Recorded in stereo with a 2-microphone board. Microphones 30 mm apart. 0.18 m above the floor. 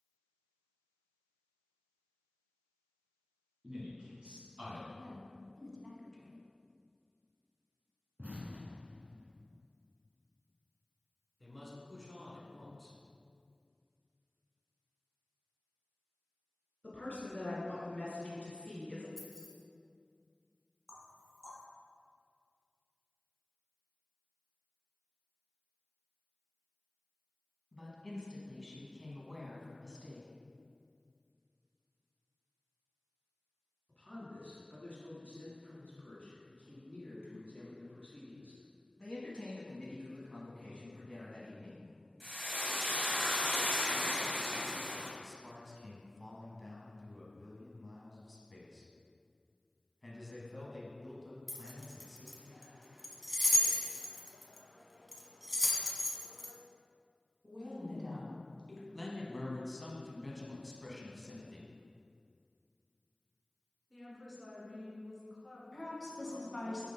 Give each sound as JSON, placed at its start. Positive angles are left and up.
{"t": 3.6, "sound": "a man speaking", "side_deg": -25, "distance_m": 1.4}
{"t": 5.0, "sound": "a woman speaking", "side_deg": 20, "distance_m": 1.0}
{"t": 8.2, "sound": "an explosion", "side_deg": -55, "distance_m": 1.2}
{"t": 11.4, "sound": "a man speaking", "side_deg": 10, "distance_m": 1.7}
{"t": 16.8, "sound": "a woman speaking", "side_deg": 40, "distance_m": 1.4}
{"t": 19.2, "sound": "keys jangling", "side_deg": -20, "distance_m": 1.1}
{"t": 20.9, "sound": "knocking", "side_deg": -15, "distance_m": 1.4}
{"t": 27.7, "sound": "a woman speaking", "side_deg": 20, "distance_m": 1.2}
{"t": 33.9, "sound": "a man speaking", "side_deg": 35, "distance_m": 1.8}
{"t": 39.0, "sound": "a man speaking", "side_deg": 25, "distance_m": 1.2}
{"t": 42.2, "sound": "frying", "side_deg": 0, "distance_m": 2.0}
{"t": 45.2, "sound": "a man speaking", "side_deg": 15, "distance_m": 1.1}
{"t": 51.5, "sound": "keys jangling", "side_deg": 0, "distance_m": 0.9}
{"t": 57.4, "sound": "a woman speaking", "side_deg": 25, "distance_m": 1.7}
{"t": 58.9, "sound": "a man speaking", "side_deg": 15, "distance_m": 1.0}
{"t": 63.9, "sound": "a woman speaking", "side_deg": 0, "distance_m": 2.0}
{"t": 65.7, "sound": "a woman speaking", "side_deg": 15, "distance_m": 1.5}